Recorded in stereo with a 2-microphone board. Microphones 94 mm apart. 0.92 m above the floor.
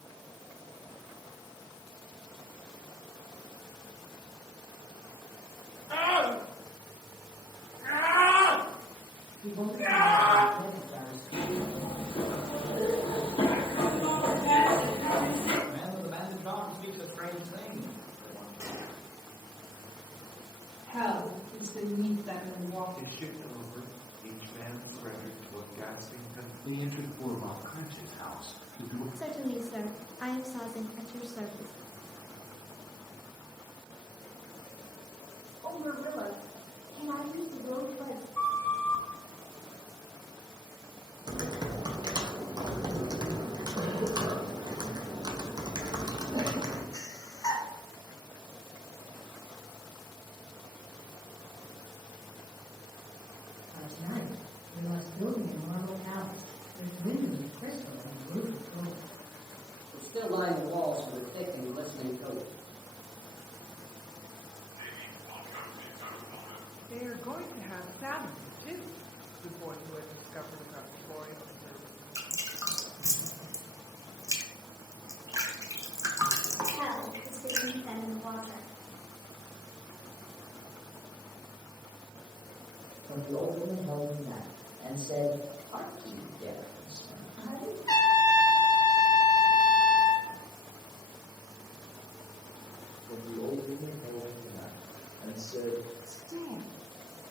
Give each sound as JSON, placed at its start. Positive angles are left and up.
{"t": 5.9, "sound": "a scream", "side_deg": 15, "distance_m": 1.9}
{"t": 9.4, "sound": "a woman speaking", "side_deg": -75, "distance_m": 1.8}
{"t": 11.3, "sound": "a zipper", "side_deg": 70, "distance_m": 1.0}
{"t": 15.7, "sound": "a man speaking", "side_deg": -15, "distance_m": 1.3}
{"t": 18.6, "sound": "a gunshot", "side_deg": -30, "distance_m": 0.7}
{"t": 20.9, "sound": "a woman speaking", "side_deg": -15, "distance_m": 1.1}
{"t": 22.9, "sound": "a man speaking", "side_deg": 20, "distance_m": 0.9}
{"t": 26.6, "sound": "a man speaking", "side_deg": 65, "distance_m": 0.7}
{"t": 29.1, "sound": "a woman speaking", "side_deg": 5, "distance_m": 0.5}
{"t": 35.6, "sound": "a woman speaking", "side_deg": -45, "distance_m": 1.4}
{"t": 38.4, "sound": "a flute", "side_deg": 20, "distance_m": 0.6}
{"t": 41.3, "sound": "typing on a keyboard", "side_deg": -50, "distance_m": 0.5}
{"t": 46.9, "sound": "breathing", "side_deg": 40, "distance_m": 0.7}
{"t": 53.7, "sound": "a woman speaking", "side_deg": -55, "distance_m": 1.4}
{"t": 59.9, "sound": "a man speaking", "side_deg": -65, "distance_m": 1.2}
{"t": 64.8, "sound": "whispering", "side_deg": -55, "distance_m": 2.0}
{"t": 66.9, "sound": "a woman speaking", "side_deg": 15, "distance_m": 0.5}
{"t": 72.2, "sound": "dripping", "side_deg": -35, "distance_m": 0.5}
{"t": 76.7, "sound": "a woman speaking", "side_deg": -25, "distance_m": 1.4}
{"t": 83.1, "sound": "a man speaking", "side_deg": -65, "distance_m": 1.6}
{"t": 87.9, "sound": "a trumpet", "side_deg": 45, "distance_m": 0.8}
{"t": 93.1, "sound": "a man speaking", "side_deg": 40, "distance_m": 1.1}
{"t": 96.1, "sound": "a woman speaking", "side_deg": -40, "distance_m": 0.6}